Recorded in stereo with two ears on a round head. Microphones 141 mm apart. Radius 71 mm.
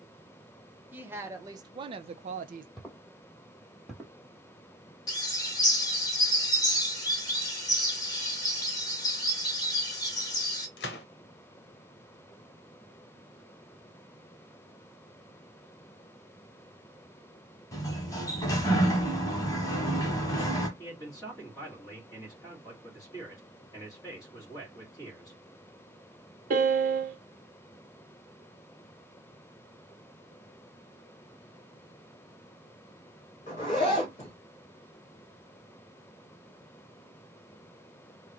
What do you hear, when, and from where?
0.9 s a woman speaking: 10° right (ahead or behind), 1.0 m; by 2.7 s 50° right (ahead or behind), 0.5 m
2.8 s footsteps: 5° left (ahead or behind), 1.5 m; by 4.1 s centre (ahead or behind), 1.1 m
5.1 s a bird: 25° left (ahead or behind), 1.2 m
10.8 s a gunshot: 70° left (ahead or behind), 0.8 m
17.7 s a sliding door: 20° left (ahead or behind), 1.4 m
20.8 s a man speaking: 20° left (ahead or behind), 1.9 m
26.5 s a piano: 50° right (ahead or behind), 0.8 m
33.5 s a zipper: 45° left (ahead or behind), 1.8 m